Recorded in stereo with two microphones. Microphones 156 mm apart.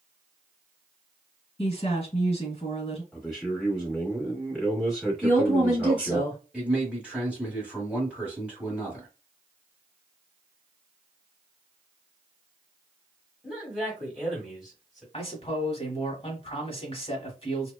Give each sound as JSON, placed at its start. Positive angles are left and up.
{"t": 1.6, "sound": "a woman speaking", "side_deg": 40, "distance_m": 1.8}
{"t": 3.1, "sound": "a man speaking", "side_deg": 0, "distance_m": 1.2}
{"t": 5.2, "sound": "a woman speaking", "side_deg": -10, "distance_m": 1.6}
{"t": 6.5, "sound": "a man speaking", "side_deg": -10, "distance_m": 1.6}
{"t": 13.4, "sound": "a man speaking", "side_deg": 0, "distance_m": 1.7}
{"t": 15.1, "sound": "a man speaking", "side_deg": 40, "distance_m": 1.2}